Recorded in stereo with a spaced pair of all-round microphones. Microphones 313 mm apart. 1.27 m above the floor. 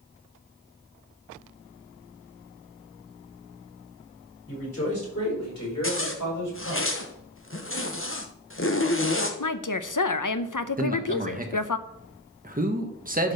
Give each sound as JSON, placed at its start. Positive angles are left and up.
{"t": 4.5, "sound": "a man speaking", "side_deg": 40, "distance_m": 5.0}
{"t": 5.8, "sound": "a zipper", "side_deg": 40, "distance_m": 1.0}
{"t": 9.4, "sound": "a woman speaking", "side_deg": 75, "distance_m": 0.7}
{"t": 10.8, "sound": "a man speaking", "side_deg": -25, "distance_m": 1.4}